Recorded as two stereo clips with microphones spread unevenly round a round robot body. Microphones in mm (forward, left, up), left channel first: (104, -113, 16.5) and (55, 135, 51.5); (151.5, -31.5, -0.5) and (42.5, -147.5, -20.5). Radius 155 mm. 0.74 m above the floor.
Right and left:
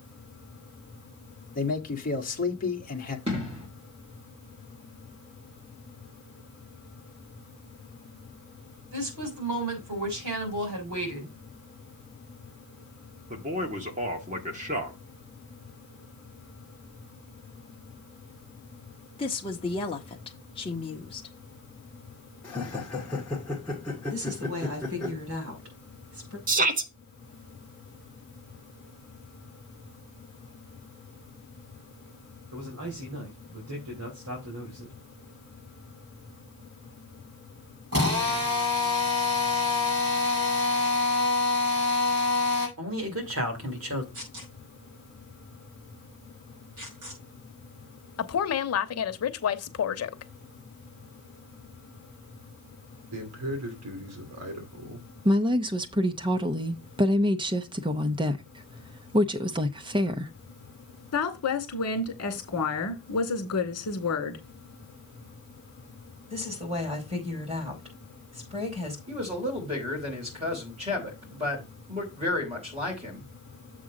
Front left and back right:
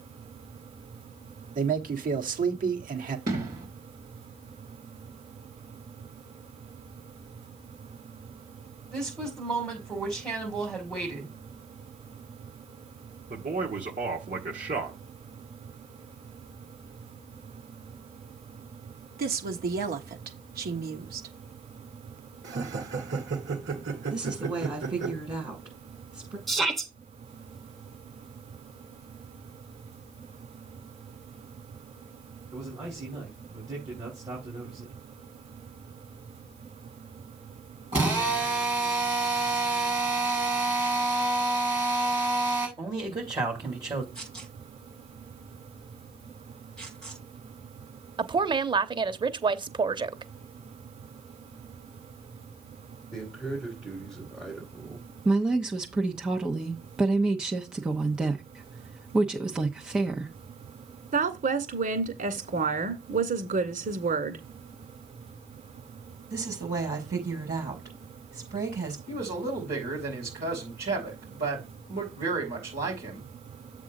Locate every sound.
1.6 s a man speaking: 125° right, 1.6 m
3.3 s an explosion: 175° left, 3 m
8.9 s a woman speaking: 135° left, 4 m
13.3 s a man speaking: 170° left, 1.4 m
19.2 s a woman speaking: 145° right, 1.2 m
22.4 s laughter: 160° right, 2.0 m
24.1 s a woman speaking: 150° left, 4.5 m
26.5 s a shout: 145° left, 0.9 m
32.5 s a man speaking: 145° left, 3 m
37.9 s a drill: 155° left, 5.5 m
42.8 s a man speaking: 150° left, 2 m
44.1 s tearing paper: 135° left, 5.5 m
48.2 s a woman speaking: 75° right, 1.0 m
53.1 s a man speaking: 140° left, 2 m
55.2 s a woman speaking: 165° left, 0.7 m
61.1 s a woman speaking: 105° right, 2 m
66.3 s a woman speaking: 175° left, 4 m
69.1 s a man speaking: 175° left, 3.5 m